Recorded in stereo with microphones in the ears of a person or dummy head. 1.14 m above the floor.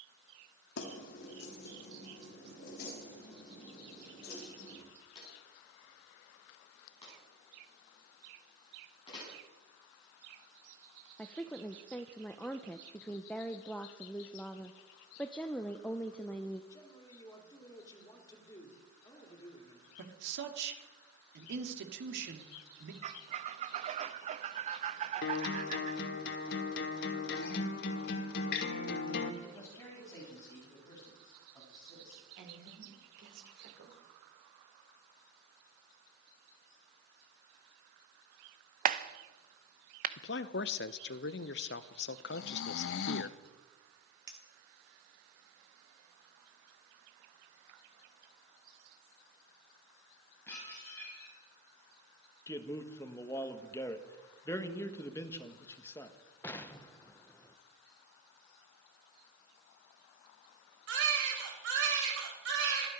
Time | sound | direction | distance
0.8 | keys jangling | 65° left (ahead or behind) | 1.7 m
5.2 | a drawer | 30° left (ahead or behind) | 6.5 m
11.2 | a woman speaking | 5° left (ahead or behind) | 0.6 m
16.7 | a man speaking | 15° left (ahead or behind) | 2.5 m
20.0 | a man speaking | 60° right (ahead or behind) | 2 m
23.0 | a squeak | 35° right (ahead or behind) | 0.6 m
25.2 | a guitar | 55° left (ahead or behind) | 1.5 m
29.4 | a man speaking | 20° left (ahead or behind) | 7.5 m
32.4 | a woman speaking | 65° right (ahead or behind) | 4 m
38.9 | a clap | 40° right (ahead or behind) | 0.6 m
40.2 | a man speaking | 50° left (ahead or behind) | 0.6 m
42.3 | snoring | 70° left (ahead or behind) | 0.6 m
44.3 | a clink | 15° right (ahead or behind) | 1.1 m
50.5 | dishes clattering | 15° left (ahead or behind) | 4.5 m
52.5 | a man speaking | 10° left (ahead or behind) | 1.4 m
56.4 | an explosion | 15° left (ahead or behind) | 0.8 m
60.9 | a baby crying | 75° right (ahead or behind) | 3 m